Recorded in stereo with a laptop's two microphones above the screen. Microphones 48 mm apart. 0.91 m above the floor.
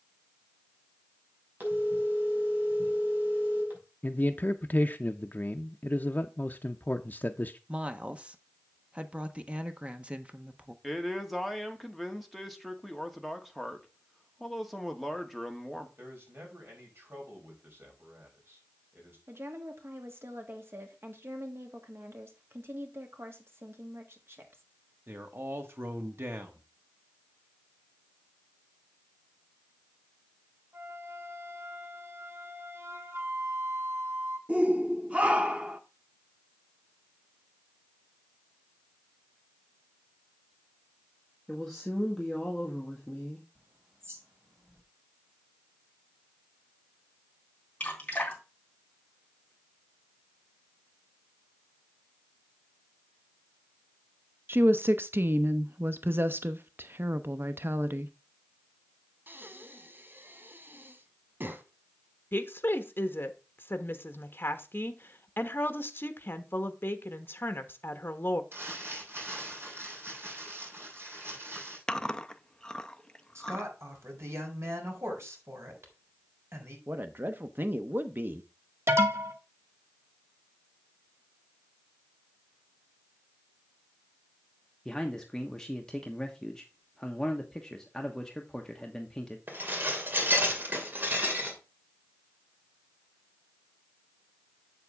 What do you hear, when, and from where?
1.6 s a phone ringing: 40° right (ahead or behind), 5 m
4.0 s a man speaking: 40° left (ahead or behind), 0.5 m
7.7 s a woman speaking: 25° right (ahead or behind), 0.8 m
10.8 s a man speaking: centre (ahead or behind), 1.8 m
16.0 s a man speaking: 55° right (ahead or behind), 4.5 m
19.3 s a woman speaking: 60° right (ahead or behind), 1.8 m
25.1 s a man speaking: 55° right (ahead or behind), 1.3 m
30.7 s a flute: 65° right (ahead or behind), 2.0 m
34.5 s a shout: 25° right (ahead or behind), 0.9 m
41.5 s a woman speaking: 5° left (ahead or behind), 1.7 m
43.5 s a bird: 65° right (ahead or behind), 3 m
47.8 s dripping: 30° left (ahead or behind), 4 m
54.5 s a woman speaking: 50° right (ahead or behind), 0.6 m
59.3 s breathing: 50° right (ahead or behind), 1.6 m
62.3 s a woman speaking: 45° left (ahead or behind), 1.2 m
68.5 s crumpling: 55° right (ahead or behind), 6.5 m
71.9 s chewing: 15° left (ahead or behind), 0.6 m
73.3 s a woman speaking: 70° right (ahead or behind), 3.5 m
76.9 s a man speaking: 45° right (ahead or behind), 0.8 m
78.9 s an alarm: 65° right (ahead or behind), 1.6 m
84.8 s a man speaking: 10° left (ahead or behind), 1.1 m
89.5 s dishes clattering: 45° right (ahead or behind), 2.5 m